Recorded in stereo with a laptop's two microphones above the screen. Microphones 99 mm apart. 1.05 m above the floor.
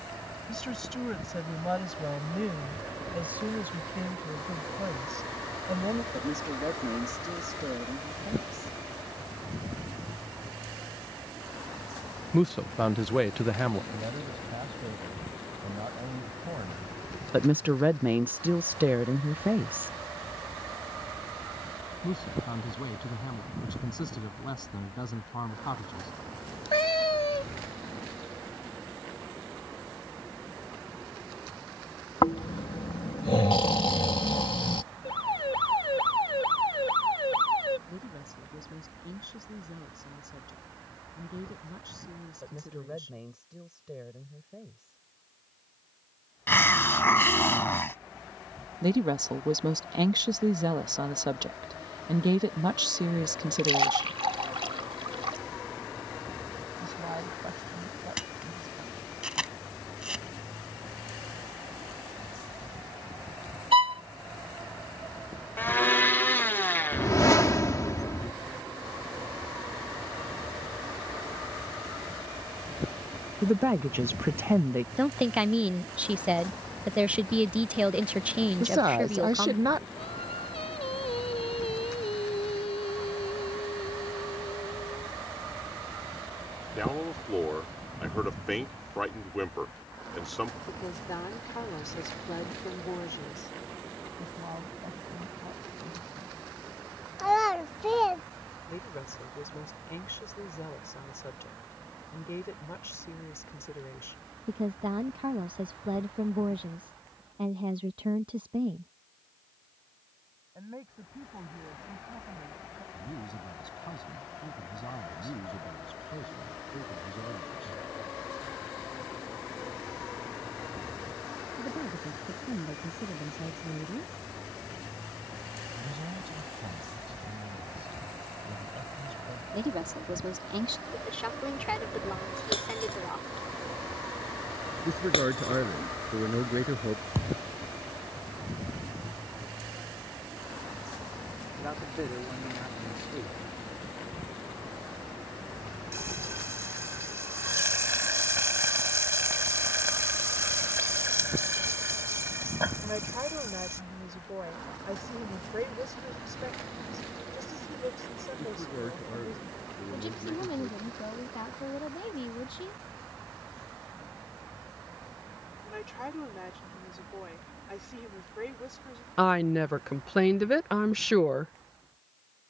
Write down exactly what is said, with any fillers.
Mister Stewart said we might as well move as soon as we came to a good place, and then... But Mister Redmain still stared in her face. Muso found his way to the hamlet. The weather was passed over, and not only the coroner... But Mister Redmain still stared in her face. Muso found his way to the hamlet, which consisted of less than a dozen farm cottages. Lady Russell was most anxiously zealous on the subject, and gave it much serious but consideration. But Mister Redmain still stared in her face. Lady Russell was most anxiously zealous on the subject, and gave it much serious consideration. That's why the question what is coming. Do the baggages pretend they... Don't think I mean, she said, that there should be a detailed interchange Besides, of trivial... Besides, I should not... Down on the floor, I heard a faint, frightened whimper, and some... Because Don Carlos has fled from Borges. This wild question, what in his country? I understand. Lady Russell was most anxiously zealous on the subject, and gave it much serious consideration. Because Don Carlos has fled from Borges, and has returned to Spain. And makes the people here some compliment. News about his cousin opened his eyes. News about his cousin opened his eyes. Do the baggages pretend they consider themselves ladies? It is only to the convent and the minister, where the utmost pressure... Lady Russell was most anxious. With the shuffling tread of the blonde, he ascended the loft. With regard to Ireland, there were no greater hopes... Without the bitter, one may not know the sweet. When I try to imagine him as a boy, I see him with gray whiskers and spectacles, just as he looks in Sunday school. With regard to Ireland, there were no greater hopes. The gypsy woman wouldn't go without her little baby, would she? When I try to imagine him as a boy, I see him with gray whiskers and... I never complained of it, I'm sure.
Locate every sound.
0.5 s a woman speaking: 5° left (ahead or behind); by 6.0 s 40° right (ahead or behind)
6.1 s a woman speaking: 40° right (ahead or behind)
12.3 s a man speaking: centre (ahead or behind)
13.9 s a man speaking: 55° right (ahead or behind)
17.3 s a woman speaking: 20° right (ahead or behind)
22.0 s a man speaking: 45° left (ahead or behind)
26.4 s a cat meowing: 65° left (ahead or behind)
32.2 s snoring: 60° left (ahead or behind)
35.0 s an alarm: 55° left (ahead or behind)
37.9 s a woman speaking: 40° right (ahead or behind)
42.4 s a woman speaking: 5° right (ahead or behind)
46.5 s a hiss: 25° left (ahead or behind)
48.8 s a woman speaking: 45° right (ahead or behind)
53.6 s a splash: 65° right (ahead or behind)
56.8 s a woman speaking: 45° right (ahead or behind)
58.2 s a camera shutter: 10° right (ahead or behind)
63.7 s a violin: 70° right (ahead or behind)
65.6 s a blender: 20° left (ahead or behind)
66.9 s a whoosh: 35° left (ahead or behind)
73.4 s a woman speaking: 25° right (ahead or behind)
75.0 s a woman speaking: 10° right (ahead or behind)
78.6 s a woman speaking: 40° right (ahead or behind)
80.0 s singing: 85° left
86.8 s a man speaking: centre (ahead or behind)
90.7 s a woman speaking: 35° left (ahead or behind)
94.2 s a woman speaking: 45° right (ahead or behind)
97.2 s a child speaking: centre (ahead or behind)
98.7 s a woman speaking: 25° left (ahead or behind)
104.5 s a woman speaking: 55° right (ahead or behind)
110.5 s a woman speaking: 35° right (ahead or behind)
112.9 s a man speaking: 50° left (ahead or behind)
115.1 s a man speaking: 75° left (ahead or behind)
121.6 s a woman speaking: 30° left (ahead or behind)
125.8 s a man speaking: 80° right
129.5 s a woman speaking: 50° right (ahead or behind)
130.9 s a woman speaking: 10° left (ahead or behind)
132.5 s breaking glass: 70° left (ahead or behind)
134.8 s a man speaking: 35° right (ahead or behind)
137.2 s a thud: 25° right (ahead or behind)
141.6 s a man speaking: 15° right (ahead or behind)
145.9 s frying: 25° right (ahead or behind)
152.8 s a woman speaking: 35° right (ahead or behind)
158.4 s a man speaking: 25° left (ahead or behind)
159.9 s a woman speaking: 55° left (ahead or behind)
165.6 s a woman speaking: 5° right (ahead or behind)
169.2 s a woman speaking: 5° left (ahead or behind)